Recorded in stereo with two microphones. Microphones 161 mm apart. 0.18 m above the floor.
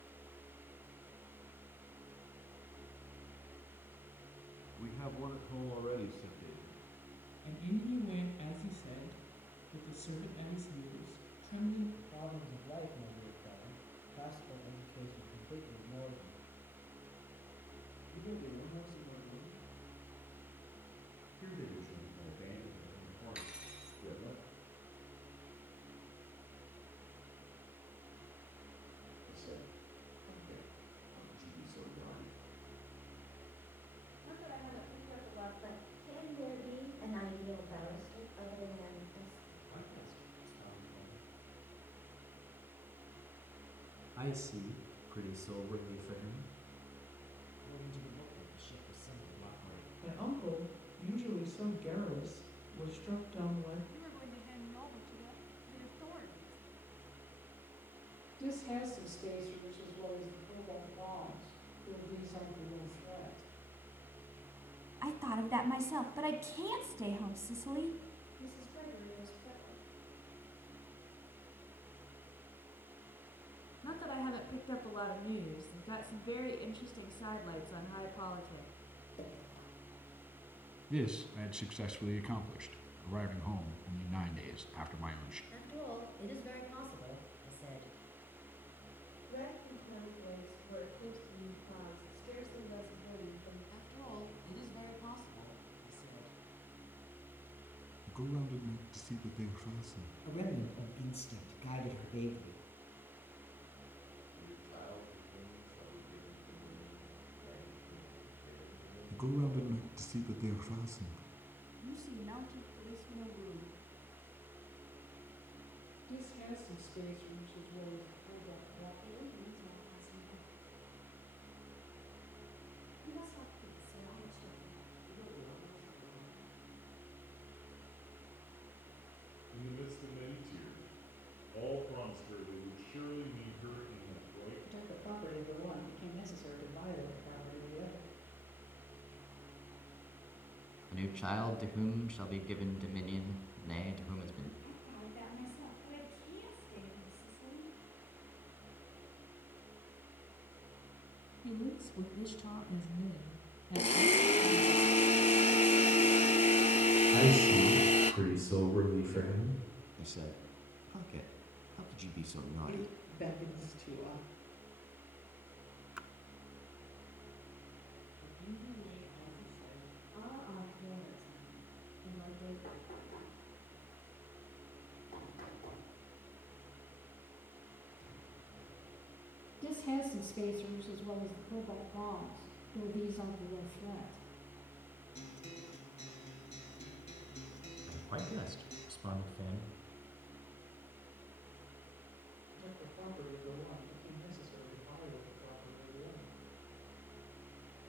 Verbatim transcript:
We have one at home already, said David. And in he went as he said, with the servant at his heels, trembling. Problems of life, my dear friend. Classical education completely ignores them. You go to one more significant. Here they were joined by a band of their own party. Yeah, what? I said, okay, how could you be so blind? Not that I haven't picked up a lot, but can there be an ideal barrister other than this? I see, pretty soberly for him. According to the book, the ship was sent to Blackheart. My uncle, usually so garrulous, was struck down with. You were going to hand me over to the, the authorities. This Hastings station, which is what is the Cobalt Falls, will be something no threat. I thought of that myself, but I can't stay home, Cicely. Missus Gregory was pregnant. Not that I haven't picked up a lot of news. I've got some very interesting sidelights on high politics. This I had successfully accomplished, arriving home only nine days after my own sh- After all, it is very possible, I said. Radically conflicts were close to you cause scarcely less ability from. After all, it is very possible, I said. Go round at night to see that they are fastened. A remnant of instinct guided her vaguely. Go round at night to see that they are fastened. You see mounted policemen of room. This Hastings station, which is what is pulled up properly. You must not think so much of it. In the midst of many tears, all promised her they would surely meet her in that bright. To protect the property of the one became necessary to violate the property of the other. A new child to whom shall be given dominion, nay, to whom has been. I thought of that myself, but I can't stay with Cicely. He lives with Ishtar as name. I see, pretty soberly for him. I said, Pocket, how could you be so naughty? It beckons to us. This Hastings spacers, as well as the Cobalt bombs, will these under no threat. I'm quite blessed, responded Fanny. Like the property of the one became necessary to violate the property of the other.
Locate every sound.
4.8 s a man speaking: 10° left (ahead or behind), 1.4 m; by 6.8 s 55° left (ahead or behind), 2 m
7.4 s a woman speaking: 40° left (ahead or behind), 3 m
12.0 s a man speaking: 25° left (ahead or behind), 2.5 m
18.1 s a man speaking: 65° left (ahead or behind), 3.5 m
21.4 s a man speaking: 20° left (ahead or behind), 3 m
23.4 s cutlery clinking: 5° right (ahead or behind), 2 m
29.3 s a man speaking: 50° right (ahead or behind), 6 m
34.2 s a woman speaking: 70° right (ahead or behind), 6 m
35.6 s a woman speaking: 10° left (ahead or behind), 8 m
39.5 s a man speaking: 50° left (ahead or behind), 6 m
44.2 s a man speaking: 20° right (ahead or behind), 2 m
47.6 s a man speaking: 35° left (ahead or behind), 1.6 m
50.0 s a woman speaking: centre (ahead or behind), 4.5 m
53.9 s a woman speaking: centre (ahead or behind), 1.3 m
58.4 s a woman speaking: 10° left (ahead or behind), 7.5 m
65.0 s a woman speaking: 20° right (ahead or behind), 1.0 m
68.4 s a woman speaking: 25° left (ahead or behind), 6.5 m
73.8 s a woman speaking: 30° left (ahead or behind), 1.5 m
79.2 s dripping: 45° left (ahead or behind), 3 m
80.9 s a man speaking: 5° right (ahead or behind), 1.0 m
85.5 s a woman speaking: 10° left (ahead or behind), 3 m
89.3 s a woman speaking: 65° left (ahead or behind), 6.5 m
93.7 s a woman speaking: 30° left (ahead or behind), 1.7 m
98.1 s a man speaking: centre (ahead or behind), 1.1 m
100.2 s a man speaking: 40° left (ahead or behind), 2 m
104.3 s a man speaking: 20° left (ahead or behind), 8 m
109.1 s a man speaking: 15° right (ahead or behind), 1.3 m
111.8 s a woman speaking: 20° right (ahead or behind), 1.6 m
116.1 s a woman speaking: 45° left (ahead or behind), 6 m
119.0 s a woman speaking: 10° left (ahead or behind), 5.5 m
123.0 s a woman speaking: 15° left (ahead or behind), 7 m
125.0 s a man speaking: 20° left (ahead or behind), 7.5 m
129.5 s a man speaking: 60° left (ahead or behind), 3.5 m
134.7 s a man speaking: 45° left (ahead or behind), 4 m
140.9 s a man speaking: 5° left (ahead or behind), 1.4 m
144.6 s a woman speaking: 70° left (ahead or behind), 4.5 m
151.4 s a woman speaking: 35° left (ahead or behind), 1.4 m
153.8 s a blender: 45° left (ahead or behind), 0.5 m
157.1 s a man speaking: 15° left (ahead or behind), 6 m
160.0 s a man speaking: 40° right (ahead or behind), 1.3 m
162.7 s a woman speaking: 70° left (ahead or behind), 3.5 m
166.0 s a splash: 5° right (ahead or behind), 0.5 m
168.2 s a woman speaking: 40° left (ahead or behind), 4.5 m
170.1 s a woman speaking: 15° left (ahead or behind), 7.5 m
172.6 s knocking: 60° left (ahead or behind), 6.5 m
179.6 s a woman speaking: 10° left (ahead or behind), 1.6 m
185.2 s a guitar: 40° left (ahead or behind), 1.3 m
187.9 s a man speaking: 30° right (ahead or behind), 1.8 m
192.5 s a man speaking: 60° right (ahead or behind), 7 m